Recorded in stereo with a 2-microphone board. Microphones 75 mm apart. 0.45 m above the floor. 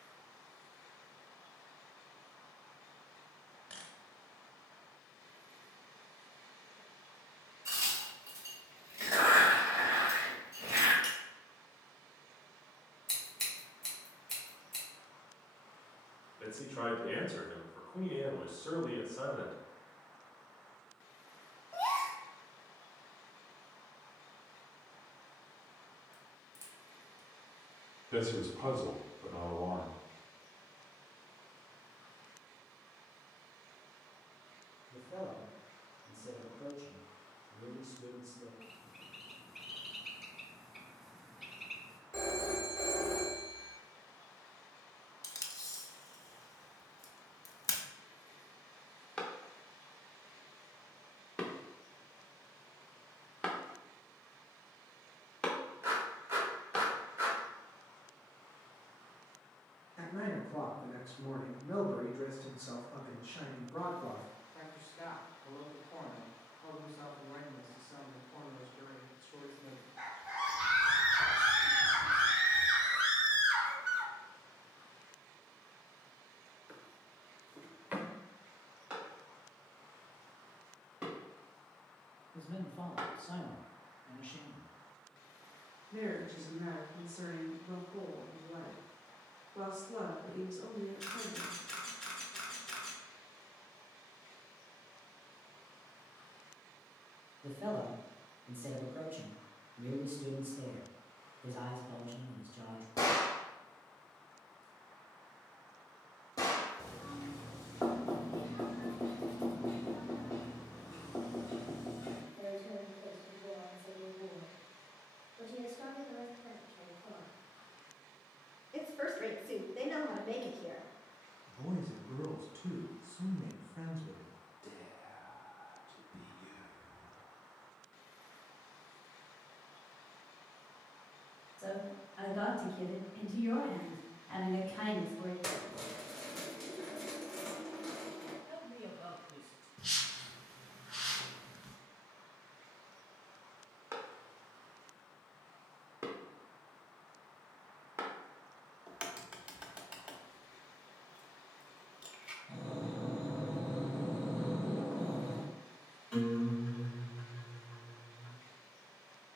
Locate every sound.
3.7 s a camera shutter: 15° left (ahead or behind), 0.6 m
7.7 s a crack: 40° right (ahead or behind), 2.0 m
11.0 s breaking glass: 60° left (ahead or behind), 1.1 m
13.1 s scissors: 5° left (ahead or behind), 1.4 m
16.4 s a man speaking: 15° left (ahead or behind), 1.5 m
21.7 s a gasp: 30° left (ahead or behind), 0.8 m
26.1 s a crack: 50° right (ahead or behind), 0.9 m
28.1 s a man speaking: 45° right (ahead or behind), 1.9 m
34.9 s a man speaking: 50° right (ahead or behind), 1.9 m
38.6 s a bird: centre (ahead or behind), 0.5 m
42.1 s a phone ringing: 50° left (ahead or behind), 1.1 m
45.2 s tape being pulled: 50° left (ahead or behind), 0.5 m
49.2 s a clap: 15° left (ahead or behind), 0.7 m
55.8 s a clap: 35° right (ahead or behind), 1.5 m
60.0 s a man speaking: 40° left (ahead or behind), 1.7 m
64.5 s a man speaking: 30° left (ahead or behind), 1.2 m
70.0 s a scream: 15° right (ahead or behind), 1.2 m
76.7 s a drawer: 20° right (ahead or behind), 0.6 m
78.9 s a clap: 15° right (ahead or behind), 1.8 m
82.3 s a man speaking: 20° left (ahead or behind), 0.7 m
85.9 s a woman speaking: 40° right (ahead or behind), 1.2 m
91.0 s a camera shutter: 5° left (ahead or behind), 0.8 m
97.4 s a man speaking: 25° right (ahead or behind), 1.0 m
103.0 s a gunshot: 55° left (ahead or behind), 0.7 m
106.8 s knocking: 40° left (ahead or behind), 0.9 m
112.4 s a woman speaking: 35° right (ahead or behind), 1.9 m
118.7 s a woman speaking: 5° right (ahead or behind), 0.8 m
121.5 s a man speaking: 40° right (ahead or behind), 1.2 m
124.6 s whispering: 30° left (ahead or behind), 0.9 m
131.6 s a woman speaking: 10° left (ahead or behind), 1.8 m
135.4 s keys jangling: 5° left (ahead or behind), 0.8 m
138.5 s a man speaking: 50° right (ahead or behind), 1.9 m
139.8 s a whoosh: 5° left (ahead or behind), 1.2 m
143.9 s a clap: 40° right (ahead or behind), 0.7 m
148.9 s a crack: 15° right (ahead or behind), 0.5 m
152.5 s breathing: 10° right (ahead or behind), 1.2 m
156.1 s a guitar: 15° left (ahead or behind), 1.9 m